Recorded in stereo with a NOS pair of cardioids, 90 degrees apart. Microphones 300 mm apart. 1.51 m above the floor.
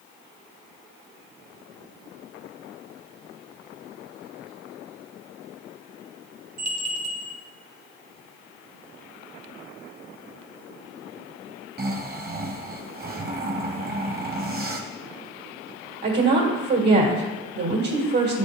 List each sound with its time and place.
6.6 s a bell: 65° right, 1.2 m
11.8 s snoring: 35° right, 0.9 m
16.0 s a woman speaking: 70° right, 1.7 m